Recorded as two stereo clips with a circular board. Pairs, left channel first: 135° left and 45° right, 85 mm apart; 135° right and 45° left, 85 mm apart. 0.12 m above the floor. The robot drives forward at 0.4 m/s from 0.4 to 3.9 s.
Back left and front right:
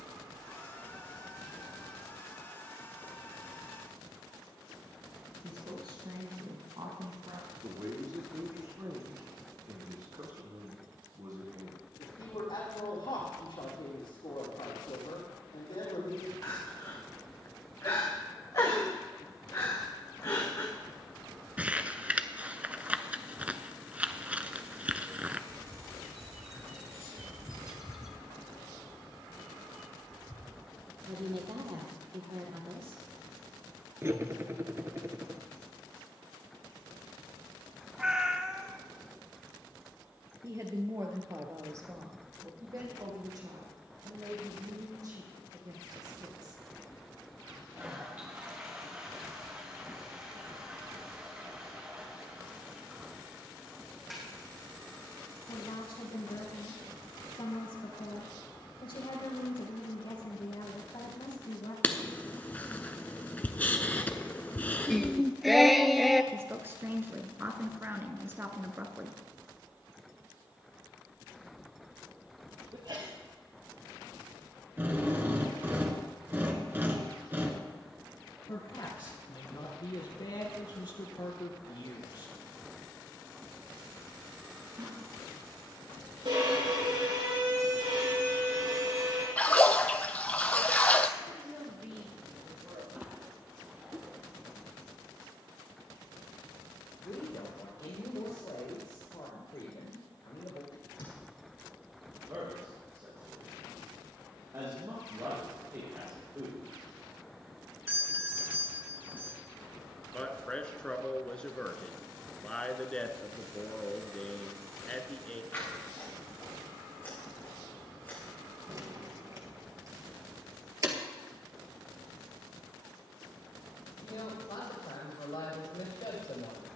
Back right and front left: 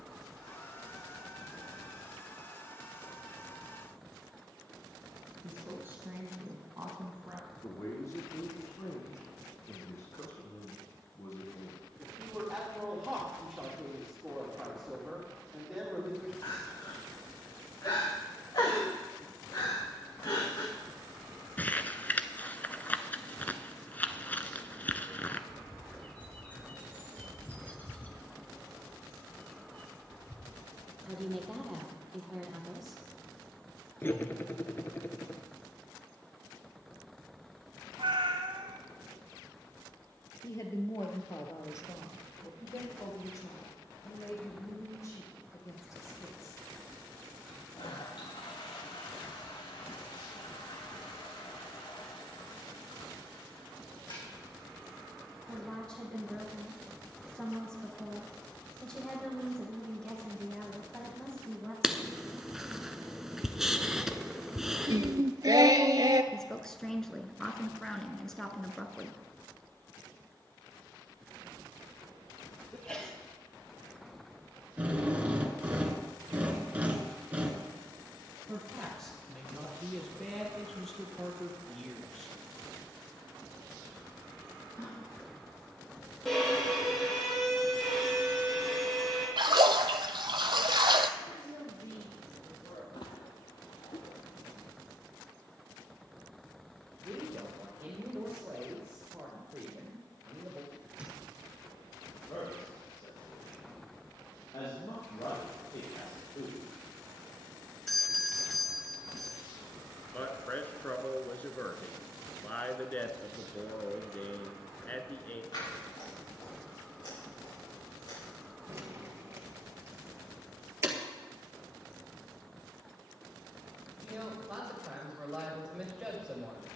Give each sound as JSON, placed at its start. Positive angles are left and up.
{"t": 5.4, "sound": "a woman speaking", "azimuth_deg": -15, "distance_m": 4.0}
{"t": 7.5, "sound": "a man speaking", "azimuth_deg": -85, "distance_m": 4.5}
{"t": 12.0, "sound": "a man speaking", "azimuth_deg": 135, "distance_m": 6.5}
{"t": 16.4, "sound": "crying", "azimuth_deg": -175, "distance_m": 3.0}
{"t": 21.6, "sound": "crumpling", "azimuth_deg": -95, "distance_m": 0.6}
{"t": 25.5, "sound": "a bird", "azimuth_deg": -115, "distance_m": 1.6}
{"t": 31.1, "sound": "a woman speaking", "azimuth_deg": -45, "distance_m": 3.0}
{"t": 34.0, "sound": "cutlery clinking", "azimuth_deg": -85, "distance_m": 0.9}
{"t": 38.0, "sound": "a cat meowing", "azimuth_deg": 35, "distance_m": 1.6}
{"t": 40.4, "sound": "a woman speaking", "azimuth_deg": -90, "distance_m": 2.0}
{"t": 42.6, "sound": "a woman speaking", "azimuth_deg": -85, "distance_m": 4.5}
{"t": 47.5, "sound": "a toilet flushing", "azimuth_deg": -115, "distance_m": 3.0}
{"t": 54.1, "sound": "a snare drum", "azimuth_deg": -135, "distance_m": 4.0}
{"t": 55.5, "sound": "a woman speaking", "azimuth_deg": 145, "distance_m": 5.0}
{"t": 61.8, "sound": "writing", "azimuth_deg": 120, "distance_m": 0.9}
{"t": 64.9, "sound": "singing", "azimuth_deg": 45, "distance_m": 0.7}
{"t": 66.3, "sound": "a woman speaking", "azimuth_deg": -60, "distance_m": 1.2}
{"t": 72.7, "sound": "a sneeze", "azimuth_deg": -55, "distance_m": 2.5}
{"t": 74.8, "sound": "a drill", "azimuth_deg": -10, "distance_m": 1.6}
{"t": 78.5, "sound": "a man speaking", "azimuth_deg": 140, "distance_m": 3.5}
{"t": 84.8, "sound": "a gasp", "azimuth_deg": -80, "distance_m": 5.0}
{"t": 86.2, "sound": "a violin", "azimuth_deg": -50, "distance_m": 5.5}
{"t": 89.4, "sound": "a splash", "azimuth_deg": 60, "distance_m": 0.7}
{"t": 91.2, "sound": "a woman speaking", "azimuth_deg": -115, "distance_m": 6.5}
{"t": 93.0, "sound": "a splash", "azimuth_deg": -115, "distance_m": 1.3}
{"t": 97.0, "sound": "a man speaking", "azimuth_deg": 110, "distance_m": 3.5}
{"t": 100.7, "sound": "a crack", "azimuth_deg": 120, "distance_m": 6.0}
{"t": 102.3, "sound": "a man speaking", "azimuth_deg": -95, "distance_m": 5.0}
{"t": 107.9, "sound": "a doorbell", "azimuth_deg": -50, "distance_m": 1.5}
{"t": 110.1, "sound": "a man speaking", "azimuth_deg": -165, "distance_m": 1.3}
{"t": 115.5, "sound": "scissors", "azimuth_deg": -160, "distance_m": 7.0}
{"t": 118.7, "sound": "keys jangling", "azimuth_deg": -5, "distance_m": 1.7}
{"t": 124.0, "sound": "a man speaking", "azimuth_deg": 130, "distance_m": 7.0}